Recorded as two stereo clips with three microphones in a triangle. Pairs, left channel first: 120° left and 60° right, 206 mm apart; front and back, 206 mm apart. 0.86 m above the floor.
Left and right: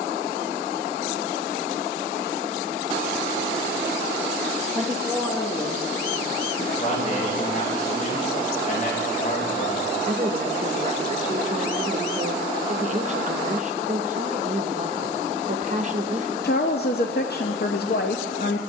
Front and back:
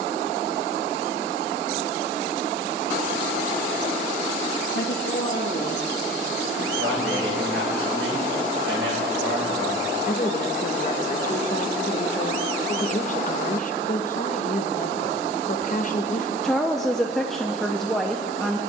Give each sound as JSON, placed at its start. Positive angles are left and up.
{"t": 4.8, "sound": "a woman speaking", "azimuth_deg": 15, "distance_m": 1.2}
{"t": 6.8, "sound": "a man speaking", "azimuth_deg": 175, "distance_m": 4.0}
{"t": 10.1, "sound": "a woman speaking", "azimuth_deg": -25, "distance_m": 1.2}
{"t": 16.4, "sound": "a woman speaking", "azimuth_deg": 90, "distance_m": 0.6}